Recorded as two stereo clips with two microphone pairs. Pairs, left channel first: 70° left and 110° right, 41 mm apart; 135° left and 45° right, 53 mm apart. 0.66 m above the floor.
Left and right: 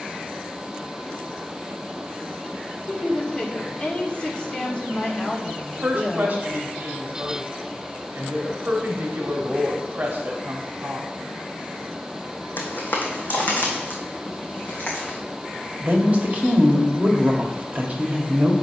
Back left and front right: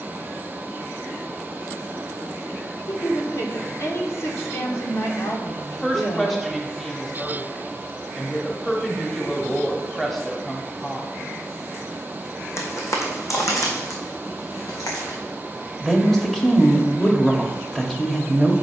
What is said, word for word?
Any six jams from that album. First yeah. question in this article. And we have a perpendicular roll of crest that comes upon. Then was the king wood wroth that he had no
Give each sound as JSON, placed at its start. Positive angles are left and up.
{"t": 2.9, "sound": "a woman speaking", "azimuth_deg": 135, "distance_m": 1.8}
{"t": 5.7, "sound": "a woman speaking", "azimuth_deg": -140, "distance_m": 1.4}
{"t": 12.6, "sound": "footsteps", "azimuth_deg": 110, "distance_m": 2.0}
{"t": 15.8, "sound": "a woman speaking", "azimuth_deg": -145, "distance_m": 1.6}